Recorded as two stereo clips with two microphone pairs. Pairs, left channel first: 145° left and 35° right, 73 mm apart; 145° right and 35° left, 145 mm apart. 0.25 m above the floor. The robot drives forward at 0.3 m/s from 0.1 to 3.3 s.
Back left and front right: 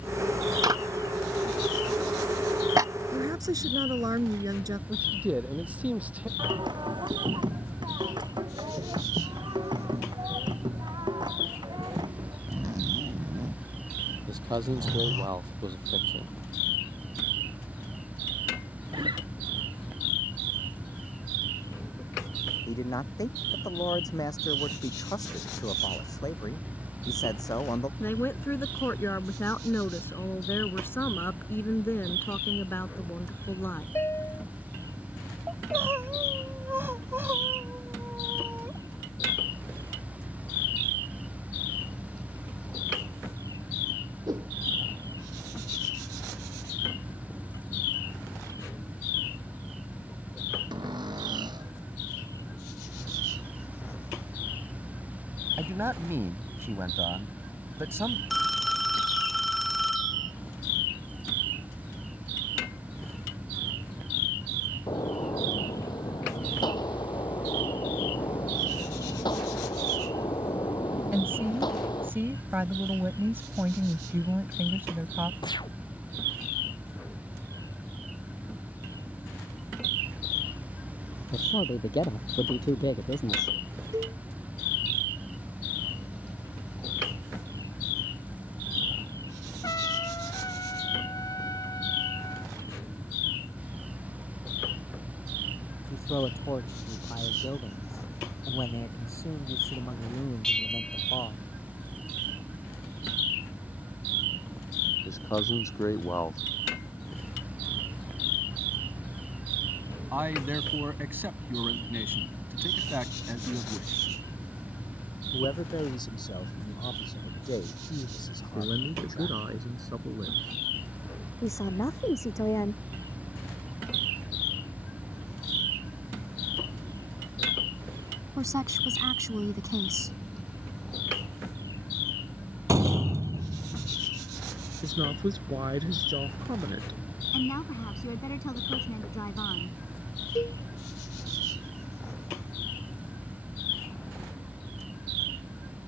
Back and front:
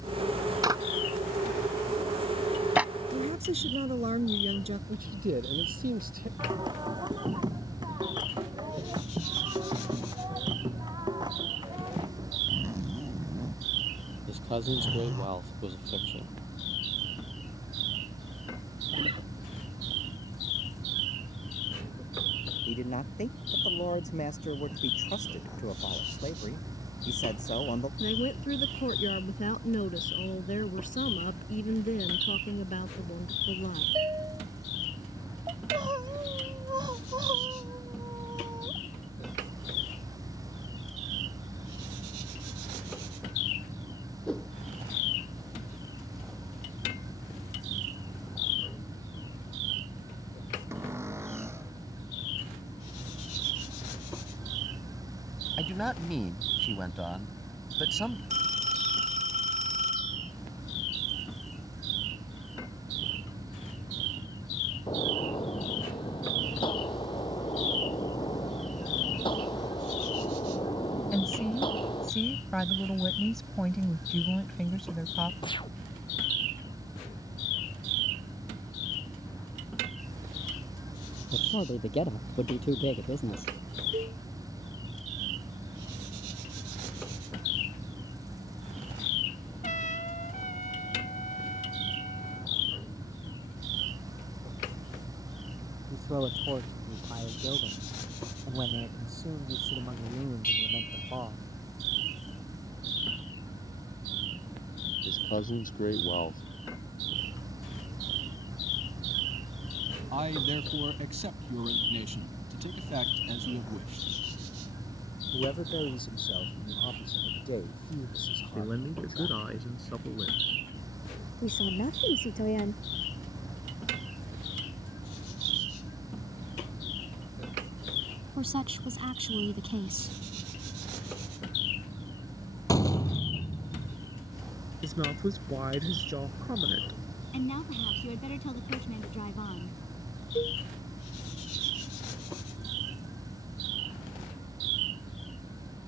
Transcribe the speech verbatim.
Perhaps I should not alarm you, young Jeff, but you did, and it seems to... His cousin's great wealth was a fiction. He did not think that the Lord's master would be trusted to abolish slavery. He said so on the... They went through the courtyard without notice, although there were some up, even then, talking about the wonderful life. I do not mean, she went on, that some... And see, see, cried the little Whitneys, pointing with jubilant fingers to their pop. But surely the get-up would be too big a business. Throw a torch through piled buildings, and when they are consumed, you sit among the ruins and lament the fall. His cousin's great wealth. I, therefore, accept your resignation to take effect as you have wished. Whoever buries himself in the opposite of day feels his heart. They lend me their good eyes and supple limbs. We saw nothing, citoyen. For such was actually the case. His mouth was wide, his jaw prominent. And now perhaps you had better tell the coachman to drive on.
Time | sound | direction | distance
0.6 | a clap | 25° right | ?
3.1 | a woman speaking | 5° right | ?
4.9 | a man speaking | 35° left | ?
6.4 | singing | 25° right | ?
12.5 | a zipper | 30° right | ?
14.3 | a man speaking | 10° right | ?
18.9 | a guitar | 20° right | ?
22.7 | a man speaking | straight behind | ?
28.0 | a woman speaking | 160° right | ?
34.0 | a piano | 95° left | ?
35.5 | crying | straight ahead | ?
44.3 | a whoosh | 65° right | ?
50.7 | a cupboard door | 40° right | ?
55.6 | a man speaking | 55° right | ?
58.3 | a phone ringing | 55° left | ?
64.9 | a gunshot | 160° left | ?
71.1 | a woman speaking | 60° right | ?
75.4 | a gunshot | 155° left | ?
81.3 | a man speaking | 165° left | ?
83.9 | a cowbell | straight ahead | ?
89.6 | a trumpet | straight behind | ?
95.9 | a man speaking | 100° left | ?
100.4 | a bell | 135° right | ?
105.0 | a man speaking | 170° right | ?
110.1 | a man speaking | 20° left | ?
115.3 | a man speaking | 160° left | ?
118.5 | a man speaking | 55° right | ?
121.4 | a woman speaking | 170° right | ?
128.4 | a woman speaking | 5° right | ?
132.7 | a door slam | 80° right | ?
134.8 | a woman speaking | 30° right | ?
137.3 | a woman speaking | straight behind | ?
140.3 | a cowbell | 165° left | ?